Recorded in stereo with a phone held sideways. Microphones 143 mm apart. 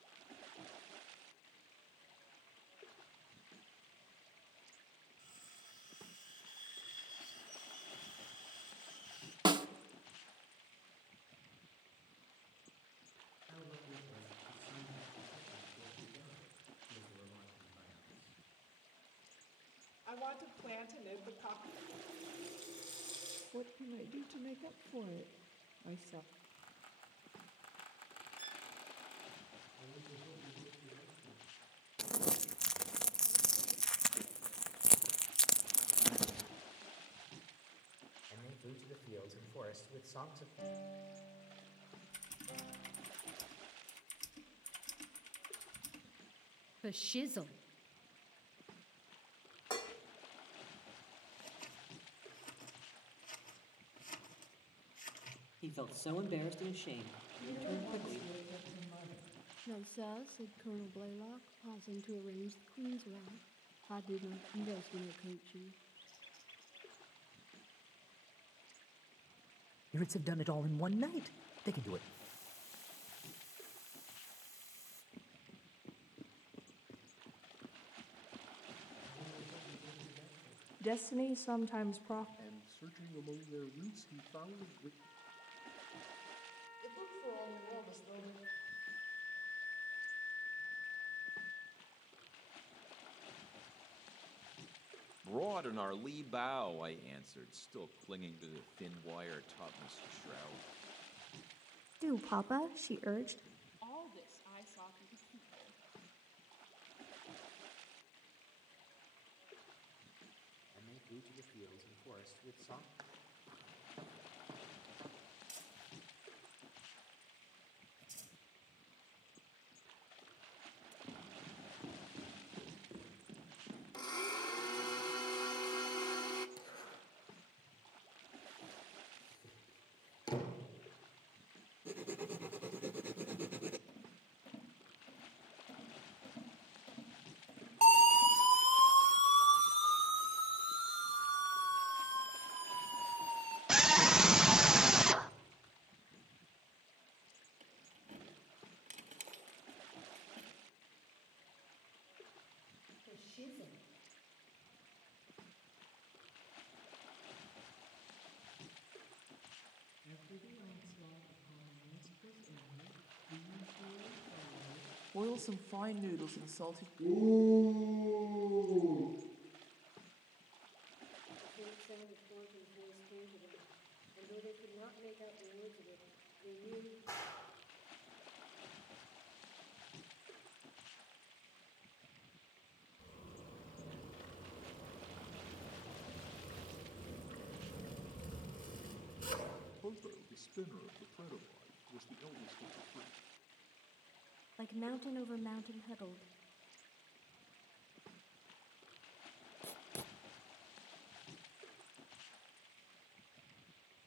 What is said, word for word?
I want to plant and knit the copy. What can I do to make up for it? Myself. And they flew to the fields and forests with songs of... The shizzle. He felt so embarrassed and ashamed, he returned quickly. No, sir, said Colonel Blaylock, pausing to arrange the Queen's wrap. I did not invest in your coaching. Parents have done it all in one night. They can do it. Destiny sometimes prof- And searching among their roots, he found a great... It looked for all the world as though... Broad on our lee bow, I answered, still clinging to the thin wire topmast shroud. Do, Papa, she urged. All this I saw through the keyhole. And they flew to the fields and forests with song. Boil some fine noodles in salted... Ooh! The faint sound of Thornton's voice came to them, and though they could not make out the words of it, they knew... Popo, the spinner of the thread of life, was the eldest of the three. Like mountain over mountain huddled.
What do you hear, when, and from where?
5.2 s cutlery clinking: 85° left, 5.5 m
9.4 s a snare drum: 35° right (ahead or behind), 0.7 m
13.5 s a man speaking: 15° right (ahead or behind), 10 m
20.1 s a woman speaking: 55° left (ahead or behind), 3 m
21.7 s a running tap: 35° right (ahead or behind), 8 m
23.5 s a woman speaking: 55° right (ahead or behind), 0.9 m
26.3 s a squeak: 40° left (ahead or behind), 3.5 m
28.4 s a violin: 50° right (ahead or behind), 1.3 m
29.8 s a man speaking: 35° left (ahead or behind), 9 m
32.0 s crumpling: 5° left (ahead or behind), 0.5 m
38.3 s a man speaking: 25° left (ahead or behind), 3 m
40.6 s a piano: 65° left (ahead or behind), 1.9 m
42.1 s typing on a keyboard: 65° left (ahead or behind), 1.2 m
46.8 s a woman speaking: 5° right (ahead or behind), 0.6 m
49.7 s dishes clattering: 35° left (ahead or behind), 1.1 m
51.3 s scissors: 75° left (ahead or behind), 1.3 m
55.6 s a man speaking: 50° left (ahead or behind), 1.5 m
57.4 s a woman speaking: 60° left (ahead or behind), 5.5 m
59.7 s a woman speaking: 10° left (ahead or behind), 0.7 m
66.0 s a bird: 30° left (ahead or behind), 2.5 m
69.9 s a man speaking: 20° left (ahead or behind), 0.5 m
72.1 s a running tap: 25° left (ahead or behind), 2.5 m
75.1 s footsteps: 65° left (ahead or behind), 2 m; by 80.1 s 15° left (ahead or behind), 4 m
79.1 s a man speaking: 10° right (ahead or behind), 5.5 m
80.8 s a woman speaking: 15° left (ahead or behind), 0.9 m
82.4 s a man speaking: 25° left (ahead or behind), 1.1 m
85.0 s a trumpet: centre (ahead or behind), 4 m
86.8 s a woman speaking: 80° left, 4.5 m
88.4 s a flute: 15° left (ahead or behind), 0.9 m
95.2 s a man speaking: 5° right (ahead or behind), 0.7 m
102.0 s a woman speaking: 20° right (ahead or behind), 0.6 m
103.8 s a woman speaking: 50° left (ahead or behind), 1.4 m
110.7 s a man speaking: 35° left (ahead or behind), 2 m
113.0 s footsteps: 30° right (ahead or behind), 1.9 m
115.5 s crumpling: 75° right (ahead or behind), 3 m
121.0 s footsteps: 20° right (ahead or behind), 7.5 m; by 123.8 s 45° right (ahead or behind), 8 m
123.9 s a blender: 30° left (ahead or behind), 1.6 m
126.6 s a zipper: 30° left (ahead or behind), 5 m
131.8 s writing: 15° right (ahead or behind), 0.5 m
133.9 s a rattle: 40° left (ahead or behind), 1.5 m
137.8 s a siren: 70° left (ahead or behind), 4 m; by 143.6 s 10° left (ahead or behind), 4.5 m
143.7 s a scream: 5° right (ahead or behind), 0.6 m
147.6 s keys jangling: 70° right (ahead or behind), 3 m
153.1 s a woman speaking: 60° left (ahead or behind), 3.5 m
160.0 s a woman speaking: 85° left, 7 m
165.1 s a woman speaking: 20° right (ahead or behind), 1.0 m
167.0 s a shout: 80° right, 8.5 m
171.4 s a woman speaking: 50° left (ahead or behind), 3 m
177.1 s a gunshot: 25° left (ahead or behind), 3.5 m
183.0 s a zipper: 85° left, 8 m
189.8 s a man speaking: 30° left (ahead or behind), 1.2 m
194.6 s a woman speaking: 15° left (ahead or behind), 1.1 m
199.6 s writing: 15° left (ahead or behind), 0.5 m